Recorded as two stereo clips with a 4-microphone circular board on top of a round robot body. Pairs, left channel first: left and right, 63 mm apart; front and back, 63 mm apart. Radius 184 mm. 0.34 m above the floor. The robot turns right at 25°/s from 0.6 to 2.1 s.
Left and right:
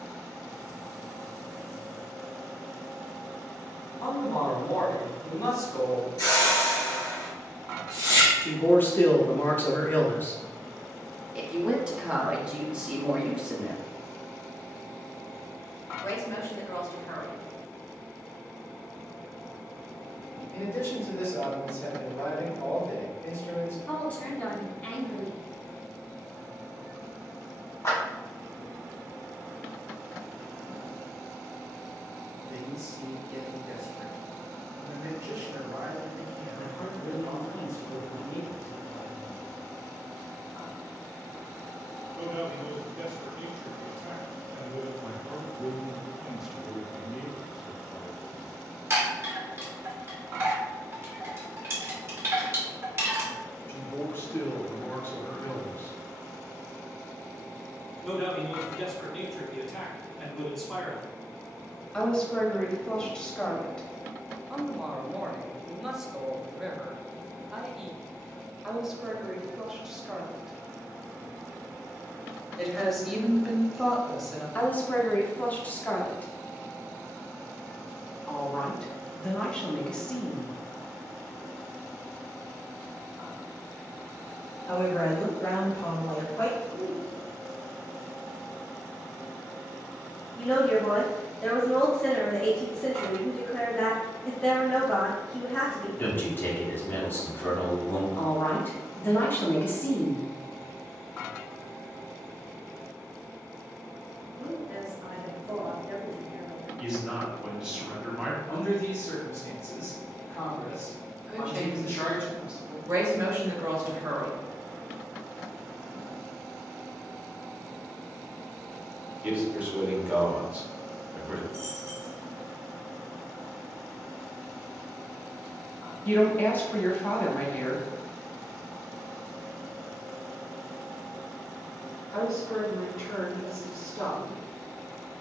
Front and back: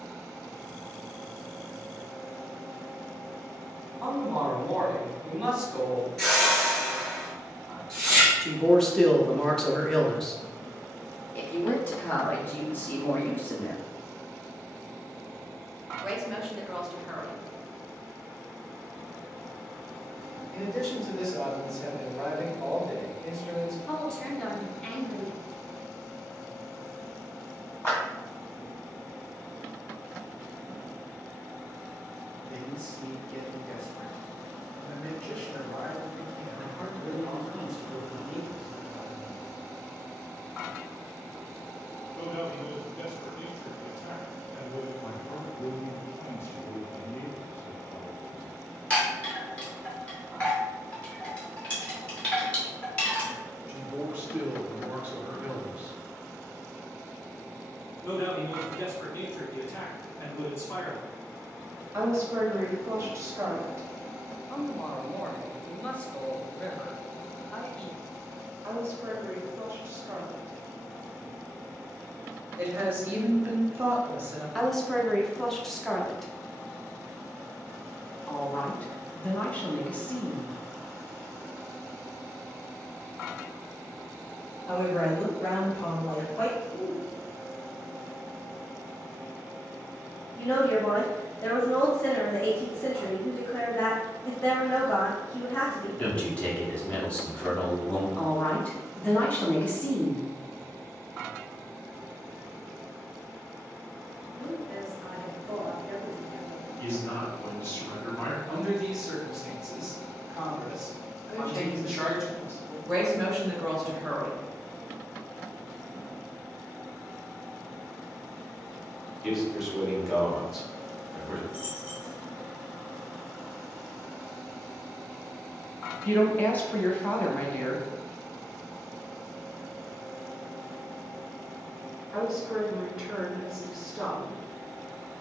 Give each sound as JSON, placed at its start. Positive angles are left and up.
{"t": 4.0, "sound": "a man speaking", "azimuth_deg": 105, "distance_m": 1.5}
{"t": 6.2, "sound": "a whoosh", "azimuth_deg": 85, "distance_m": 1.4}
{"t": 8.4, "sound": "a man speaking", "azimuth_deg": 75, "distance_m": 0.9}
{"t": 11.3, "sound": "a woman speaking", "azimuth_deg": -30, "distance_m": 1.2}
{"t": 16.0, "sound": "a woman speaking", "azimuth_deg": 100, "distance_m": 1.2}
{"t": 20.5, "sound": "a man speaking", "azimuth_deg": 80, "distance_m": 1.7}
{"t": 23.9, "sound": "a woman speaking", "azimuth_deg": 65, "distance_m": 1.2}
{"t": 27.8, "sound": "a clap", "azimuth_deg": 55, "distance_m": 2.0}
{"t": 32.5, "sound": "a man speaking", "azimuth_deg": -65, "distance_m": 1.6}
{"t": 36.5, "sound": "a man speaking", "azimuth_deg": 100, "distance_m": 1.2}
{"t": 42.1, "sound": "a man speaking", "azimuth_deg": -50, "distance_m": 1.0}
{"t": 45.0, "sound": "a man speaking", "azimuth_deg": -10, "distance_m": 1.0}
{"t": 48.9, "sound": "a chime", "azimuth_deg": -60, "distance_m": 1.7}
{"t": 53.7, "sound": "a man speaking", "azimuth_deg": 115, "distance_m": 1.2}
{"t": 58.0, "sound": "a man speaking", "azimuth_deg": 5, "distance_m": 1.8}
{"t": 61.9, "sound": "a woman speaking", "azimuth_deg": 155, "distance_m": 0.9}
{"t": 64.5, "sound": "a man speaking", "azimuth_deg": -25, "distance_m": 0.8}
{"t": 68.6, "sound": "a woman speaking", "azimuth_deg": -160, "distance_m": 1.0}
{"t": 72.6, "sound": "a woman speaking", "azimuth_deg": 180, "distance_m": 1.0}
{"t": 74.5, "sound": "a woman speaking", "azimuth_deg": 80, "distance_m": 0.9}
{"t": 78.3, "sound": "a woman speaking", "azimuth_deg": 30, "distance_m": 0.9}
{"t": 84.7, "sound": "a woman speaking", "azimuth_deg": 70, "distance_m": 1.8}
{"t": 90.4, "sound": "a woman speaking", "azimuth_deg": 25, "distance_m": 1.2}
{"t": 96.0, "sound": "a man speaking", "azimuth_deg": 60, "distance_m": 1.7}
{"t": 98.2, "sound": "a woman speaking", "azimuth_deg": 55, "distance_m": 1.3}
{"t": 104.4, "sound": "a woman speaking", "azimuth_deg": -70, "distance_m": 1.3}
{"t": 106.8, "sound": "a man speaking", "azimuth_deg": -20, "distance_m": 1.6}
{"t": 108.5, "sound": "a man speaking", "azimuth_deg": 100, "distance_m": 1.8}
{"t": 111.3, "sound": "a woman speaking", "azimuth_deg": -25, "distance_m": 1.4}
{"t": 112.9, "sound": "a woman speaking", "azimuth_deg": -90, "distance_m": 1.6}
{"t": 119.2, "sound": "a man speaking", "azimuth_deg": -100, "distance_m": 1.3}
{"t": 121.5, "sound": "a dropped coin", "azimuth_deg": 110, "distance_m": 0.8}
{"t": 126.0, "sound": "a woman speaking", "azimuth_deg": 50, "distance_m": 1.0}
{"t": 132.1, "sound": "a woman speaking", "azimuth_deg": 100, "distance_m": 1.9}